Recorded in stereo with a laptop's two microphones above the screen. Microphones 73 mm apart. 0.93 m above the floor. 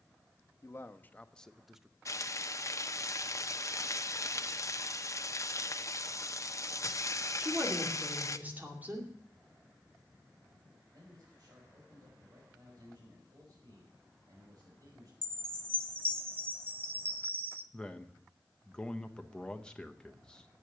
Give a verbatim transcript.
You lounged opposite the district. She wasn't afraid, Miss Thompson. Then Mister Sharp opened up the White Cloud's engine at full speed, and it was the big machine. Then, going up a broad staircase,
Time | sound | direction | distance
0.6 | a man speaking | 35° left (ahead or behind) | 0.9 m
2.0 | frying | 45° left (ahead or behind) | 0.6 m
7.4 | a woman speaking | 25° right (ahead or behind) | 2.5 m
10.9 | a man speaking | 60° right (ahead or behind) | 5.5 m
15.2 | a chime | 25° right (ahead or behind) | 0.7 m
17.7 | a man speaking | 10° left (ahead or behind) | 0.9 m